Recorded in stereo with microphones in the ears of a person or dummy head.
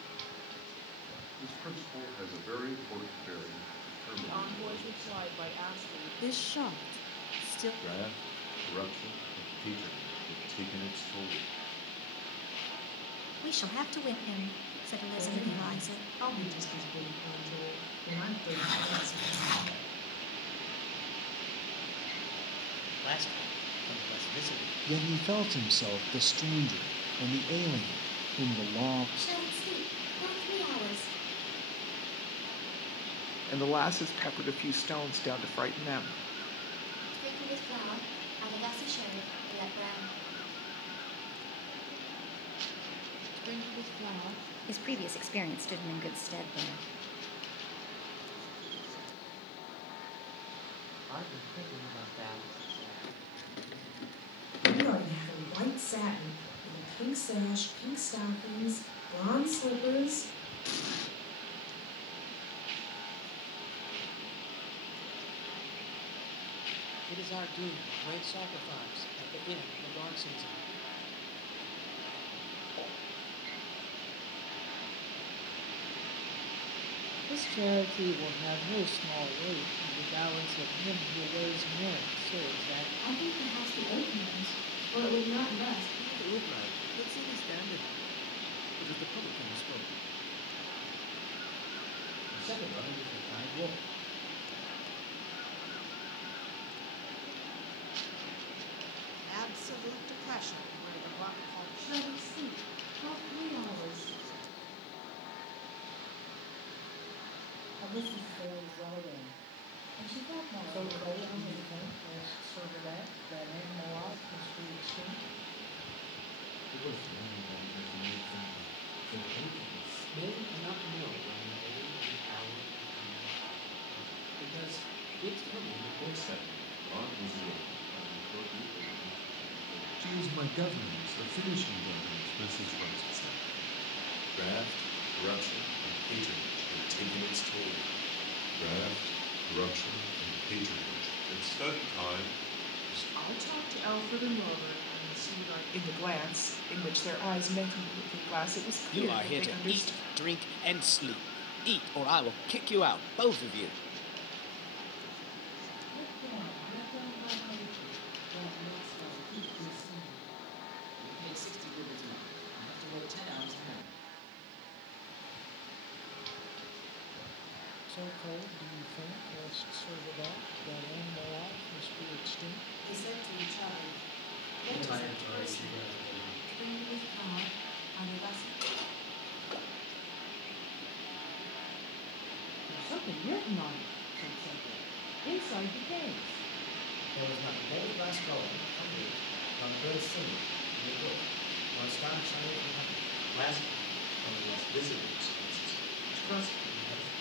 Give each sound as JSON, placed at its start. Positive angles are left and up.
{"t": 1.4, "sound": "a man speaking", "side_deg": 0, "distance_m": 3.0}
{"t": 4.2, "sound": "a woman speaking", "side_deg": -30, "distance_m": 1.3}
{"t": 6.2, "sound": "a woman speaking", "side_deg": 65, "distance_m": 0.8}
{"t": 7.8, "sound": "a man speaking", "side_deg": 30, "distance_m": 1.1}
{"t": 13.4, "sound": "a woman speaking", "side_deg": 70, "distance_m": 1.4}
{"t": 15.2, "sound": "a woman speaking", "side_deg": 80, "distance_m": 3.5}
{"t": 18.5, "sound": "a zipper", "side_deg": 55, "distance_m": 9.0}
{"t": 23.0, "sound": "a man speaking", "side_deg": 50, "distance_m": 1.9}
{"t": 24.9, "sound": "a man speaking", "side_deg": -20, "distance_m": 0.9}
{"t": 29.2, "sound": "a woman speaking", "side_deg": 55, "distance_m": 6.0}
{"t": 33.5, "sound": "a woman speaking", "side_deg": 15, "distance_m": 0.8}
{"t": 37.1, "sound": "a woman speaking", "side_deg": -70, "distance_m": 4.0}
{"t": 43.4, "sound": "a woman speaking", "side_deg": -50, "distance_m": 1.8}
{"t": 44.7, "sound": "a woman speaking", "side_deg": 10, "distance_m": 1.0}
{"t": 51.1, "sound": "a man speaking", "side_deg": -15, "distance_m": 2.5}
{"t": 53.0, "sound": "a sliding door", "side_deg": 60, "distance_m": 0.8}
{"t": 54.6, "sound": "a woman speaking", "side_deg": 65, "distance_m": 7.0}
{"t": 60.6, "sound": "an explosion", "side_deg": 75, "distance_m": 1.8}
{"t": 67.1, "sound": "a man speaking", "side_deg": 25, "distance_m": 1.8}
{"t": 72.8, "sound": "a pop", "side_deg": 65, "distance_m": 7.0}
{"t": 77.3, "sound": "a man speaking", "side_deg": -40, "distance_m": 1.3}
{"t": 83.0, "sound": "a woman speaking", "side_deg": 70, "distance_m": 7.0}
{"t": 86.0, "sound": "a man speaking", "side_deg": 70, "distance_m": 1.4}
{"t": 92.3, "sound": "a man speaking", "side_deg": -30, "distance_m": 1.9}
{"t": 99.3, "sound": "a woman speaking", "side_deg": -85, "distance_m": 1.4}
{"t": 101.8, "sound": "a woman speaking", "side_deg": -70, "distance_m": 2.5}
{"t": 107.8, "sound": "a woman speaking", "side_deg": -30, "distance_m": 4.0}
{"t": 110.7, "sound": "a man speaking", "side_deg": -10, "distance_m": 3.5}
{"t": 116.7, "sound": "a man speaking", "side_deg": 65, "distance_m": 3.0}
{"t": 120.1, "sound": "a man speaking", "side_deg": -30, "distance_m": 5.0}
{"t": 126.0, "sound": "a man speaking", "side_deg": -25, "distance_m": 4.0}
{"t": 130.0, "sound": "a man speaking", "side_deg": -60, "distance_m": 1.3}
{"t": 134.4, "sound": "a man speaking", "side_deg": 70, "distance_m": 5.5}
{"t": 138.6, "sound": "a man speaking", "side_deg": 55, "distance_m": 7.0}
{"t": 141.3, "sound": "a man speaking", "side_deg": 0, "distance_m": 4.5}
{"t": 143.2, "sound": "a woman speaking", "side_deg": -55, "distance_m": 2.0}
{"t": 145.7, "sound": "a woman speaking", "side_deg": 5, "distance_m": 2.0}
{"t": 148.9, "sound": "a man speaking", "side_deg": 40, "distance_m": 0.5}
{"t": 155.9, "sound": "a woman speaking", "side_deg": 75, "distance_m": 3.5}
{"t": 161.0, "sound": "a man speaking", "side_deg": -60, "distance_m": 5.0}
{"t": 167.9, "sound": "a man speaking", "side_deg": 25, "distance_m": 1.6}
{"t": 172.8, "sound": "a woman speaking", "side_deg": 75, "distance_m": 6.0}
{"t": 174.7, "sound": "a man speaking", "side_deg": 60, "distance_m": 8.5}
{"t": 176.5, "sound": "a woman speaking", "side_deg": 60, "distance_m": 8.5}
{"t": 178.6, "sound": "dishes clattering", "side_deg": 65, "distance_m": 10.0}
{"t": 182.7, "sound": "a woman speaking", "side_deg": 35, "distance_m": 1.3}
{"t": 187.2, "sound": "a man speaking", "side_deg": 75, "distance_m": 9.0}
{"t": 193.3, "sound": "a man speaking", "side_deg": 70, "distance_m": 9.5}